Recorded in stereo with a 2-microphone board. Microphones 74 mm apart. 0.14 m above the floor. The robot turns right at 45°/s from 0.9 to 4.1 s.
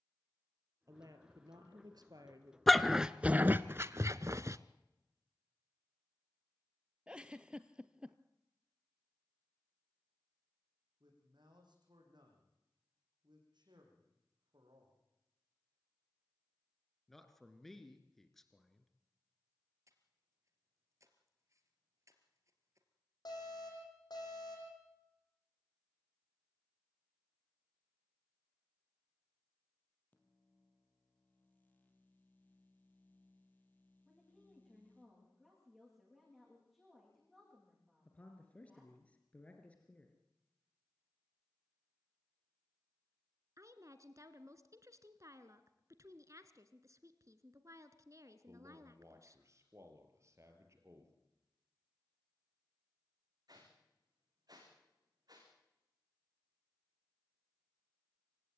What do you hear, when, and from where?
0.9 s a woman speaking: 125° right, 2.5 m; by 2.6 s 50° right, 2.5 m
2.7 s a dog barking: 5° left (ahead or behind), 0.6 m; by 4.6 s 45° right (ahead or behind), 0.6 m
7.1 s a giggle: 15° right (ahead or behind), 0.7 m
11.0 s a man speaking: 80° right, 7 m
17.1 s a man speaking: 5° left (ahead or behind), 2 m
19.9 s breathing: 45° right (ahead or behind), 2.5 m
23.2 s an alarm: 65° left (ahead or behind), 6.5 m
30.1 s a microwave: 25° left (ahead or behind), 3 m
34.0 s a woman speaking: centre (ahead or behind), 10 m
38.0 s a man speaking: 20° left (ahead or behind), 2.5 m
43.6 s a woman speaking: 45° right (ahead or behind), 1.5 m
48.5 s a man speaking: 40° right (ahead or behind), 4 m
53.5 s a whoosh: 60° right (ahead or behind), 6.5 m